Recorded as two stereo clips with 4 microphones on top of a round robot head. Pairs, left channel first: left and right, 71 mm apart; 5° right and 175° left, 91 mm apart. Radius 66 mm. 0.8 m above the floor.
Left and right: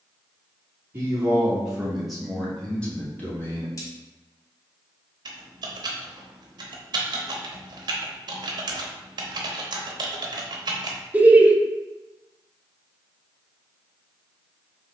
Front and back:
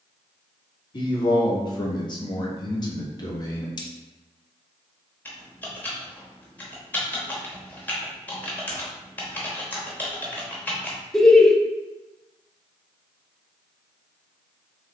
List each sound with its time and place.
0.9 s a man speaking: 30° right, 1.6 m; by 3.7 s 40° left, 1.6 m
3.8 s cutlery clinking: 40° left, 0.9 m
5.2 s typing on a keyboard: 75° right, 0.9 m
11.1 s laughter: 80° right, 0.5 m